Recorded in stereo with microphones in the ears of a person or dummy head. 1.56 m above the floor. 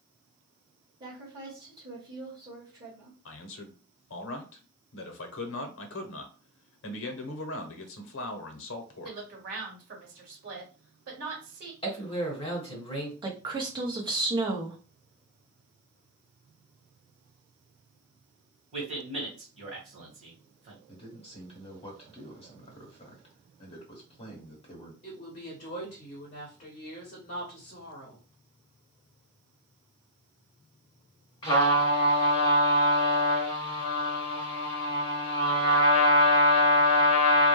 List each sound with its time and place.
1.0 s a woman speaking: 25° right (ahead or behind), 1.1 m
3.2 s a man speaking: 70° left (ahead or behind), 0.8 m
9.0 s a woman speaking: 45° right (ahead or behind), 1.2 m
11.8 s a man speaking: 30° left (ahead or behind), 1.3 m
13.2 s a woman speaking: 20° right (ahead or behind), 0.7 m
18.7 s a man speaking: 35° right (ahead or behind), 1.3 m
20.9 s a man speaking: 30° left (ahead or behind), 1.1 m
25.0 s a woman speaking: 45° left (ahead or behind), 0.8 m
31.4 s a trumpet: 25° left (ahead or behind), 1.5 m